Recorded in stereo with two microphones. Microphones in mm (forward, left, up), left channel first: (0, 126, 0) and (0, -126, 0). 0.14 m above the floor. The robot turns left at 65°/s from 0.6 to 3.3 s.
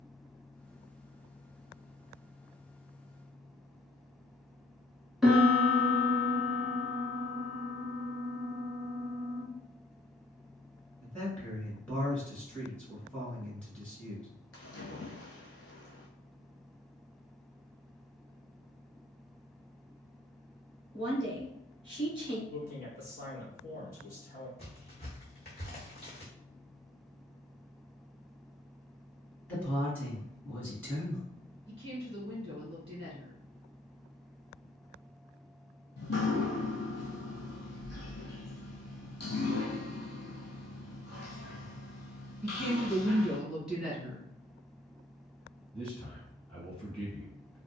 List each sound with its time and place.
5.2 s a piano: centre (ahead or behind), 0.8 m
11.0 s a man speaking: 5° left (ahead or behind), 1.4 m
14.5 s a splash: 60° left (ahead or behind), 0.7 m
20.9 s a woman speaking: 20° right (ahead or behind), 1.2 m
22.5 s a man speaking: 35° left (ahead or behind), 1.3 m
24.6 s a crack: 40° left (ahead or behind), 1.4 m
29.5 s a woman speaking: 5° left (ahead or behind), 1.9 m
31.7 s a woman speaking: 20° right (ahead or behind), 1.4 m
36.0 s dripping: 80° left, 0.9 m
42.4 s a woman speaking: 5° right (ahead or behind), 1.1 m
45.7 s a man speaking: centre (ahead or behind), 1.2 m